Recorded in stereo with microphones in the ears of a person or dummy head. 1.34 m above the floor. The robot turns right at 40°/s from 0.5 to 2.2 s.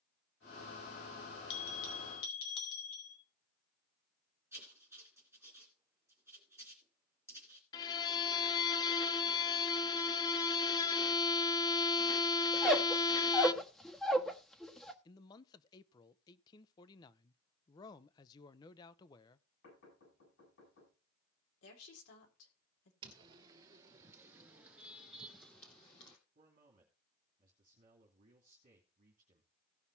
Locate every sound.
1.5 s a bell: 80° left, 3 m; by 3.2 s 70° left (ahead or behind), 3 m
4.5 s writing: 10° right (ahead or behind), 3 m
7.7 s a violin: 20° left (ahead or behind), 0.7 m
12.5 s a squeak: centre (ahead or behind), 1.1 m
15.1 s a man speaking: 20° left (ahead or behind), 0.6 m
19.6 s knocking: 70° left (ahead or behind), 9.5 m
21.6 s a woman speaking: 75° left (ahead or behind), 3.5 m
23.0 s footsteps: 30° right (ahead or behind), 1.9 m; by 26.2 s 15° left (ahead or behind), 1.3 m
26.4 s a man speaking: 40° right (ahead or behind), 2.5 m